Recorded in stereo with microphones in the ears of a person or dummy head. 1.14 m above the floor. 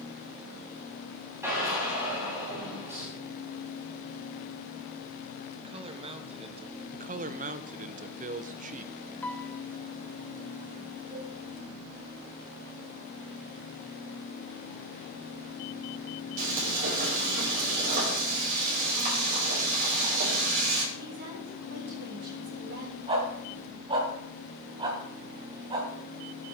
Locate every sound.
1.4 s a drill: 10° right (ahead or behind), 8.5 m
5.6 s a man speaking: 30° right (ahead or behind), 1.6 m
6.9 s a man speaking: 35° right (ahead or behind), 0.8 m
9.2 s a piano: 5° left (ahead or behind), 1.0 m
11.1 s a cowbell: 35° right (ahead or behind), 8 m
16.4 s frying: 45° right (ahead or behind), 6.5 m
20.9 s a woman speaking: 55° right (ahead or behind), 7 m
23.1 s a dog barking: 30° right (ahead or behind), 4 m